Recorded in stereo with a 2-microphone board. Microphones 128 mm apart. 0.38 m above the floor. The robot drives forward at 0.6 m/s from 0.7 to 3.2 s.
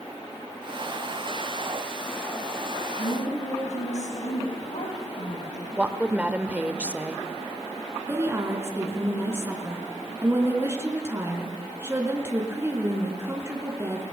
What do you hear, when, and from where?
3.0 s a woman speaking: 70° left (ahead or behind), 9 m
5.8 s a woman speaking: 10° right (ahead or behind), 1.4 m
8.1 s a woman speaking: 20° right (ahead or behind), 4.5 m